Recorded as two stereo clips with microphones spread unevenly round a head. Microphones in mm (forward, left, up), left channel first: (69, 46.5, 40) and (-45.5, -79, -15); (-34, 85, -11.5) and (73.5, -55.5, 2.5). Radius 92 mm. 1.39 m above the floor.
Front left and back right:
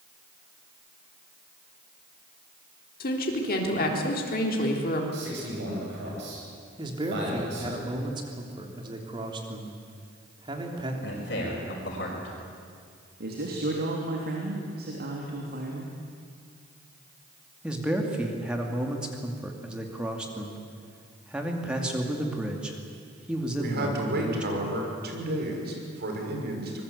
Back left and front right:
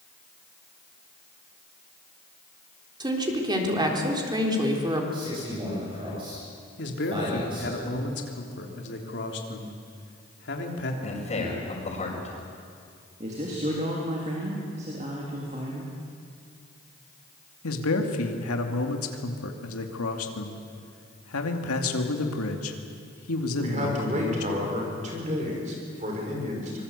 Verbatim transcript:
Soon she began to act so strangely for a His bare feet had a moment's comfort as they crossed them. Having pet An affair of the heart. "Is this your dog, my friend?" said I, inquiring. His bare feet had a moment's comfort as they crossed them. Having passed over the bridge, he was in We had to little wait, danger. however, two days for the Indians to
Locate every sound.
3.0 s a woman speaking: 15° left, 4 m
5.1 s a man speaking: 120° right, 9.5 m
6.8 s a man speaking: 160° left, 3 m
11.0 s a man speaking: 75° left, 5 m
13.2 s a man speaking: 110° right, 3 m
17.6 s a man speaking: 140° left, 2.5 m
23.6 s a man speaking: 105° right, 5.5 m